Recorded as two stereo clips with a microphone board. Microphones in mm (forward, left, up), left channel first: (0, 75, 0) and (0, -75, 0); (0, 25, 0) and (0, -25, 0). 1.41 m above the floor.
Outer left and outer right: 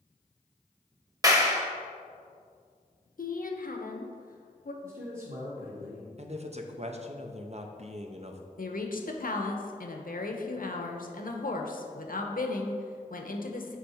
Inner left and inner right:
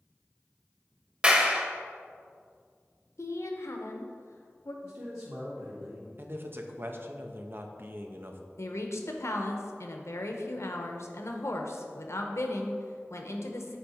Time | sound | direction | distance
1.2 | a clap | 25° right (ahead or behind) | 0.8 m
3.2 | a woman speaking | 70° left (ahead or behind) | 0.7 m
4.8 | a man speaking | 65° right (ahead or behind) | 1.0 m
6.2 | a man speaking | 45° right (ahead or behind) | 0.6 m
8.6 | a woman speaking | 70° left (ahead or behind) | 0.8 m